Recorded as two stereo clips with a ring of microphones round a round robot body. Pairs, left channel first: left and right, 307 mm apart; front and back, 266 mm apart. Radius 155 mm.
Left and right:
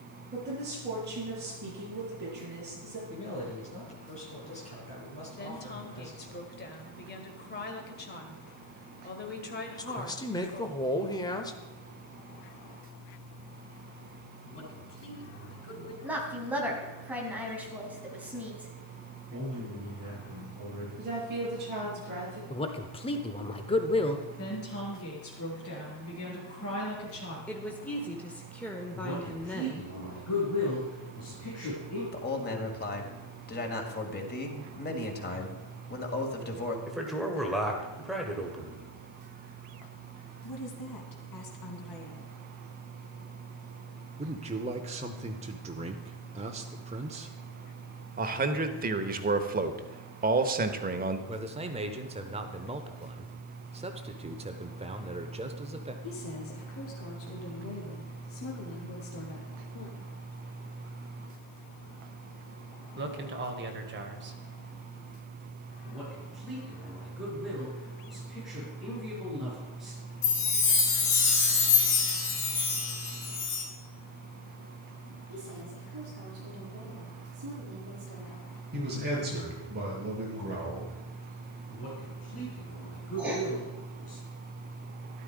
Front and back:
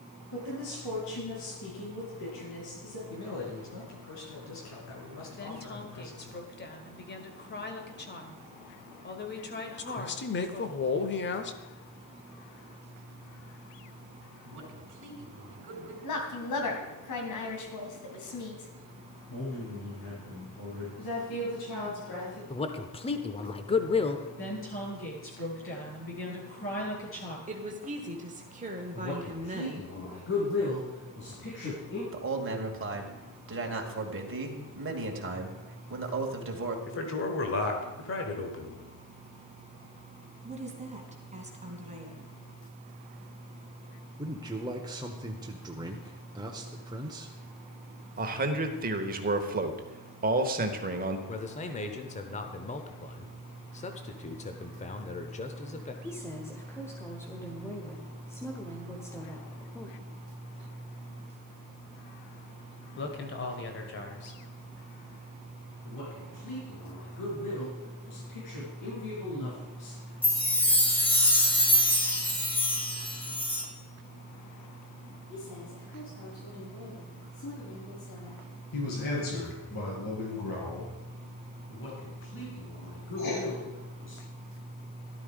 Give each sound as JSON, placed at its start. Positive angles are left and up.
{"t": 0.3, "sound": "a woman speaking", "azimuth_deg": -30, "distance_m": 7.5}
{"t": 3.1, "sound": "a man speaking", "azimuth_deg": 20, "distance_m": 5.0}
{"t": 5.4, "sound": "a woman speaking", "azimuth_deg": 40, "distance_m": 2.0}
{"t": 9.8, "sound": "a man speaking", "azimuth_deg": 20, "distance_m": 1.0}
{"t": 14.4, "sound": "a man speaking", "azimuth_deg": 135, "distance_m": 3.5}
{"t": 16.0, "sound": "a woman speaking", "azimuth_deg": -5, "distance_m": 3.0}
{"t": 19.3, "sound": "a man speaking", "azimuth_deg": -15, "distance_m": 8.0}
{"t": 21.0, "sound": "a woman speaking", "azimuth_deg": -30, "distance_m": 7.5}
{"t": 22.5, "sound": "a man speaking", "azimuth_deg": 40, "distance_m": 0.8}
{"t": 24.4, "sound": "a woman speaking", "azimuth_deg": 45, "distance_m": 6.5}
{"t": 27.5, "sound": "a woman speaking", "azimuth_deg": 170, "distance_m": 1.3}
{"t": 28.9, "sound": "a man speaking", "azimuth_deg": 45, "distance_m": 4.5}
{"t": 32.1, "sound": "a man speaking", "azimuth_deg": 145, "distance_m": 2.0}
{"t": 36.9, "sound": "a man speaking", "azimuth_deg": 0, "distance_m": 1.7}
{"t": 40.4, "sound": "a woman speaking", "azimuth_deg": 115, "distance_m": 3.0}
{"t": 44.2, "sound": "a man speaking", "azimuth_deg": -125, "distance_m": 0.8}
{"t": 48.2, "sound": "a man speaking", "azimuth_deg": -140, "distance_m": 1.0}
{"t": 51.3, "sound": "a man speaking", "azimuth_deg": -40, "distance_m": 0.9}
{"t": 56.0, "sound": "a woman speaking", "azimuth_deg": 75, "distance_m": 1.6}
{"t": 63.0, "sound": "a man speaking", "azimuth_deg": -40, "distance_m": 1.7}
{"t": 65.8, "sound": "a man speaking", "azimuth_deg": 0, "distance_m": 6.0}
{"t": 70.2, "sound": "a chime", "azimuth_deg": 70, "distance_m": 5.0}
{"t": 75.3, "sound": "a woman speaking", "azimuth_deg": -40, "distance_m": 8.5}
{"t": 78.7, "sound": "a man speaking", "azimuth_deg": -30, "distance_m": 6.0}
{"t": 81.7, "sound": "a man speaking", "azimuth_deg": 45, "distance_m": 5.0}
{"t": 83.2, "sound": "writing", "azimuth_deg": -5, "distance_m": 3.5}